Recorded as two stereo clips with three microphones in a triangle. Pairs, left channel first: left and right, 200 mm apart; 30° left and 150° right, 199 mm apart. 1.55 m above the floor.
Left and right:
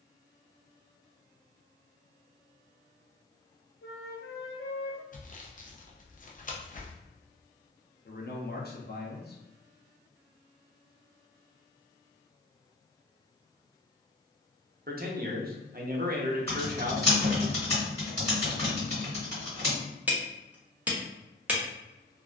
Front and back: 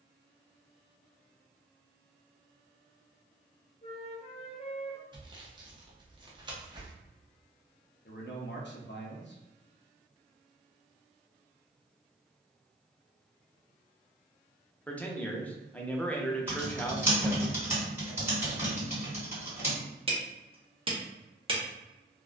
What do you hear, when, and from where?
3.8 s a flute: 85° left, 0.5 m
5.1 s sawing: 145° left, 0.5 m
8.1 s a man speaking: 55° left, 0.6 m
14.9 s a man speaking: 55° right, 0.5 m
16.5 s typing on a keyboard: 140° left, 1.9 m
20.1 s hammering: 165° right, 0.7 m